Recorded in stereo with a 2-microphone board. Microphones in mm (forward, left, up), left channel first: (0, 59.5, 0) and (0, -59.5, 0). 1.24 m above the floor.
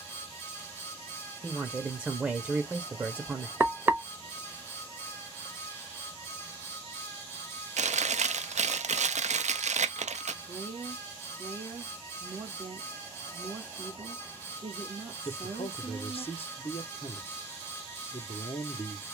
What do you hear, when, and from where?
1.4 s a man speaking: 10° right (ahead or behind), 0.7 m
3.6 s frying: 15° right (ahead or behind), 0.6 m
7.8 s chewing: 70° right (ahead or behind), 0.5 m
10.4 s a woman speaking: 50° right (ahead or behind), 1.8 m
15.2 s a man speaking: 55° left (ahead or behind), 0.8 m